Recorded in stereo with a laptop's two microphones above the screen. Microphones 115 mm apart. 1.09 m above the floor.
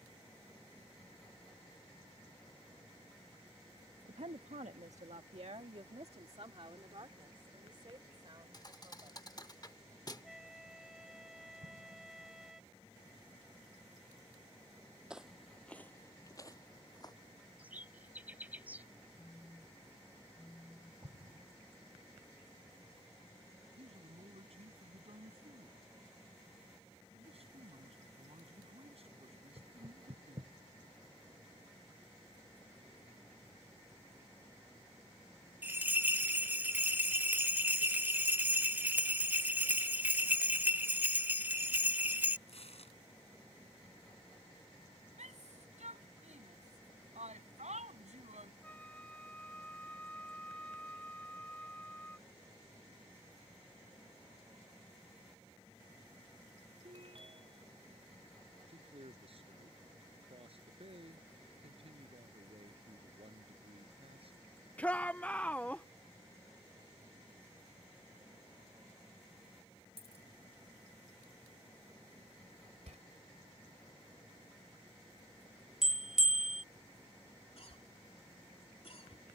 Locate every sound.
4.1 s a woman speaking: 65° right (ahead or behind); by 9.5 s 40° right (ahead or behind)
8.5 s a thud: 35° left (ahead or behind)
10.2 s a flute: 5° right (ahead or behind)
11.6 s an explosion: 65° right (ahead or behind)
15.1 s footsteps: 5° right (ahead or behind); by 17.1 s 35° left (ahead or behind)
17.6 s a bird: 15° right (ahead or behind)
19.2 s a phone buzzing: 30° left (ahead or behind)
21.0 s an explosion: 35° right (ahead or behind)
23.8 s a man speaking: 60° right (ahead or behind)
29.6 s knocking: 40° right (ahead or behind)
35.6 s a bell: 15° right (ahead or behind)
42.5 s tearing paper: 60° left (ahead or behind)
45.2 s a shout: 85° right
48.6 s a flute: 15° left (ahead or behind)
56.8 s a ringtone: 55° right (ahead or behind)
58.7 s a man speaking: 55° right (ahead or behind)
64.8 s a shout: 15° left (ahead or behind)
70.0 s a dropped coin: 60° right (ahead or behind)
72.9 s a door slam: 75° right (ahead or behind)
75.8 s a bell: 5° right (ahead or behind)
77.6 s a cough: 60° left (ahead or behind)